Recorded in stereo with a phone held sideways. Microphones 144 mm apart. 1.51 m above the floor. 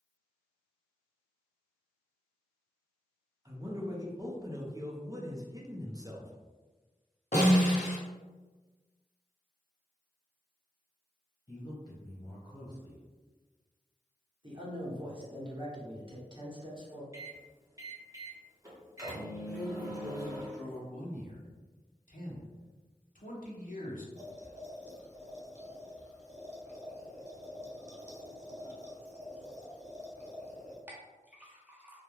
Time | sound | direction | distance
3.5 | a man speaking | 25° right (ahead or behind) | 0.5 m
7.3 | a snare drum | 55° left (ahead or behind) | 0.9 m
11.5 | a man speaking | 30° left (ahead or behind) | 0.7 m
14.4 | a man speaking | 35° right (ahead or behind) | 0.9 m
17.1 | a microwave | 20° right (ahead or behind) | 0.8 m
19.5 | a drawer | 5° left (ahead or behind) | 0.8 m
20.9 | a man speaking | 70° left (ahead or behind) | 0.7 m
24.1 | boiling | 55° right (ahead or behind) | 0.7 m
30.9 | a clink | 10° right (ahead or behind) | 0.6 m